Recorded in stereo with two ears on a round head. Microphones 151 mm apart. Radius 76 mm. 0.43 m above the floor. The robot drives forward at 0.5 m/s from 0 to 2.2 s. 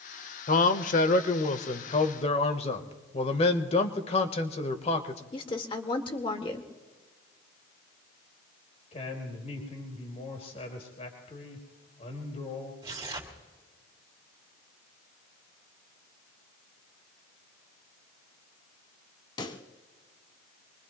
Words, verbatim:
Tom, Shadrach, and Wilson held their arms up, while the men dumped the contents of their pockets. Eustace, I want to warn you. Can anything be more satisfactory under all?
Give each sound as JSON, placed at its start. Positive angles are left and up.
{"t": 0.5, "sound": "a man speaking", "side_deg": 50, "distance_m": 1.1}
{"t": 5.3, "sound": "a woman speaking", "side_deg": 30, "distance_m": 1.4}
{"t": 8.9, "sound": "a woman speaking", "side_deg": 40, "distance_m": 3.0}
{"t": 12.8, "sound": "tearing paper", "side_deg": -25, "distance_m": 3.0}
{"t": 19.4, "sound": "a pop", "side_deg": 25, "distance_m": 1.2}